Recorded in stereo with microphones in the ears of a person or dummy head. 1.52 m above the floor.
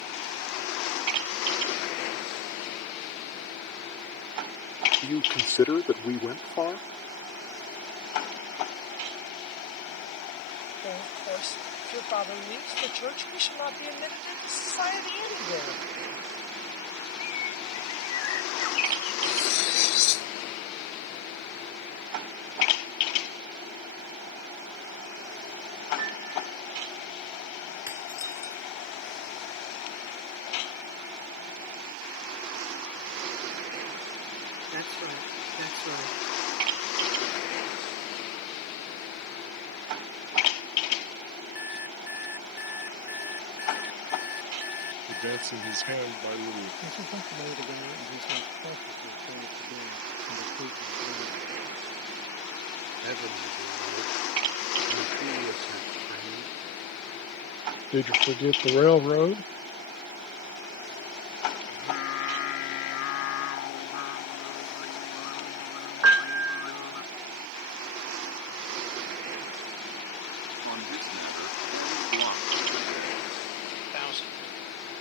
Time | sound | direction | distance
5.0 | a man speaking | 20° left (ahead or behind) | ?
10.8 | a woman speaking | 45° left (ahead or behind) | ?
17.2 | a bird | 85° left | ?
19.2 | cutlery clinking | 70° left (ahead or behind) | ?
26.0 | a piano | 75° right (ahead or behind) | ?
27.9 | dishes clattering | 15° right (ahead or behind) | ?
34.7 | a man speaking | 50° right (ahead or behind) | ?
41.5 | an alarm clock | 5° right (ahead or behind) | ?
45.1 | a man speaking | 60° right (ahead or behind) | ?
46.8 | a man speaking | 50° right (ahead or behind) | ?
53.0 | a man speaking | 50° right (ahead or behind) | ?
57.9 | a man speaking | 30° left (ahead or behind) | ?
61.7 | singing | 90° left | ?
66.0 | a piano | 85° right | ?
70.5 | a man speaking | 70° right (ahead or behind) | ?
73.9 | a man speaking | 50° left (ahead or behind) | ?